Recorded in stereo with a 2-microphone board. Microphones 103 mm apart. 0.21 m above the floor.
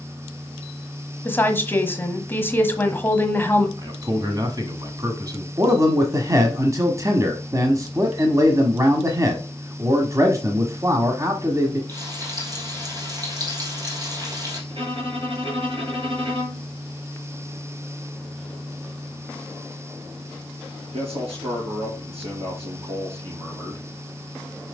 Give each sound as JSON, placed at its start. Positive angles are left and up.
{"t": 1.2, "sound": "a woman speaking", "side_deg": 20, "distance_m": 1.1}
{"t": 3.8, "sound": "a man speaking", "side_deg": -40, "distance_m": 1.4}
{"t": 5.6, "sound": "a man speaking", "side_deg": -35, "distance_m": 1.2}
{"t": 11.9, "sound": "frying", "side_deg": -35, "distance_m": 3.0}
{"t": 14.7, "sound": "a violin", "side_deg": -55, "distance_m": 4.5}
{"t": 20.9, "sound": "a man speaking", "side_deg": -70, "distance_m": 4.0}